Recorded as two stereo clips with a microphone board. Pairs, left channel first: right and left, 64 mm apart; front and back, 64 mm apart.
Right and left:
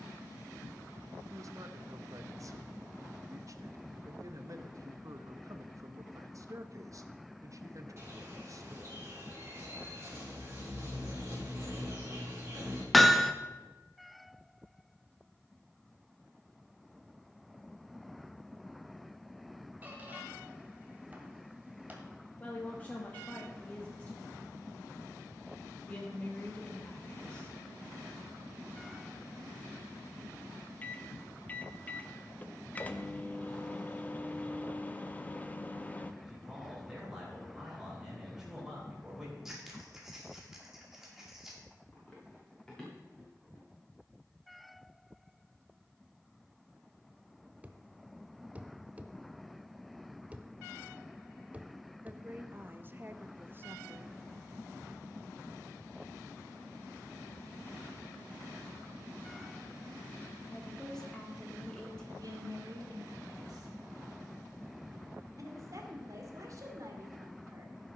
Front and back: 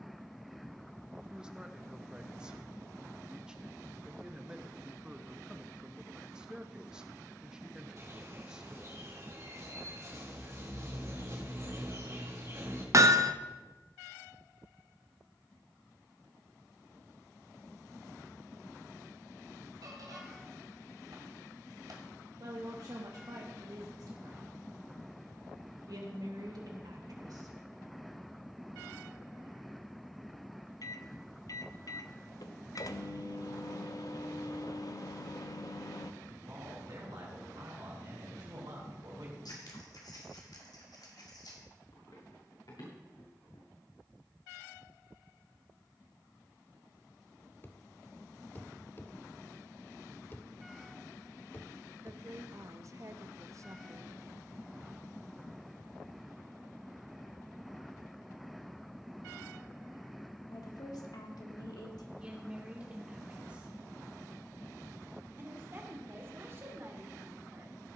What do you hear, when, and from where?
1.3 s a man speaking: 105° left, 0.8 m
8.0 s a bird: 140° left, 4.5 m
12.9 s hammering: straight behind, 0.7 m
19.8 s a squeak: 150° left, 1.8 m
22.4 s a woman speaking: 155° right, 1.1 m
25.9 s a woman speaking: 165° right, 2.5 m
30.8 s a microwave: 25° right, 0.7 m
36.2 s a man speaking: 170° left, 4 m
39.5 s scissors: 5° left, 2 m
41.9 s running footsteps: 20° right, 5 m; by 43.7 s straight ahead, 5 m
47.6 s a thud: 35° left, 0.7 m
52.0 s a woman speaking: 145° left, 0.7 m
60.5 s a woman speaking: 10° right, 2 m
62.2 s a woman speaking: 105° left, 2.5 m
65.4 s a woman speaking: 125° left, 2 m